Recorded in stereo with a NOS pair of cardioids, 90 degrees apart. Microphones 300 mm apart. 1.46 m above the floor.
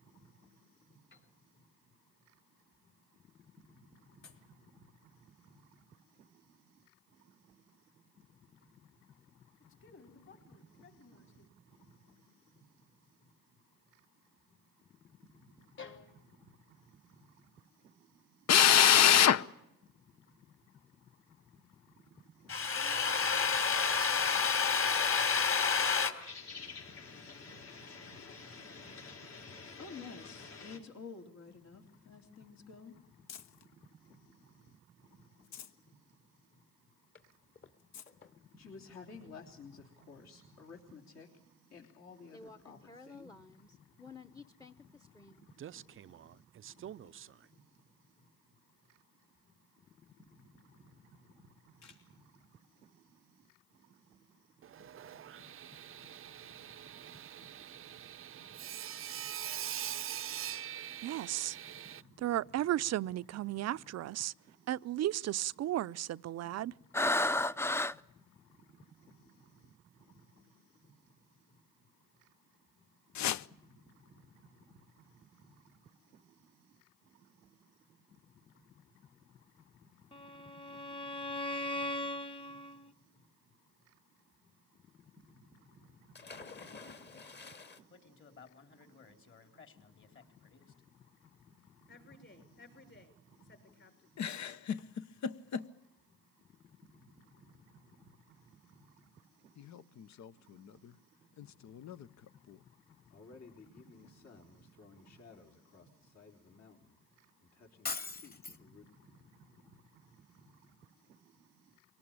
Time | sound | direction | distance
1.1 | a piano | 40° left | 5 m
4.2 | a pop | 65° left | 4.5 m
9.6 | a man speaking | 40° left | 5.5 m
15.8 | a violin | 40° left | 3.5 m
18.5 | a drill | 60° left | 0.9 m
22.5 | a drill | 50° left | 3.5 m
26.2 | a bird | 60° left | 5.5 m
29.8 | a woman speaking | 65° left | 3.5 m
33.3 | crumpling | 70° left | 1.4 m
37.1 | a toilet flushing | 45° left | 2.5 m
38.6 | a woman speaking | 60° left | 3.5 m
42.3 | a woman speaking | 10° left | 1.0 m
45.6 | a man speaking | 45° right | 0.6 m
51.8 | a camera shutter | 70° left | 5 m
54.6 | sawing | 45° right | 0.6 m
61.0 | a woman speaking | 60° right | 0.5 m
66.9 | breathing | 10° left | 0.5 m
73.2 | a whoosh | 65° left | 0.7 m
80.1 | a violin | 15° left | 1.6 m
86.2 | a splash | 35° left | 2 m
87.9 | a man speaking | 40° left | 3.5 m
91.9 | a woman speaking | 40° left | 6 m
94.2 | a giggle | 65° left | 1.1 m
99.5 | a man speaking | 70° left | 1.0 m
103.1 | a man speaking | 60° left | 5 m
107.8 | breaking glass | 30° left | 2.5 m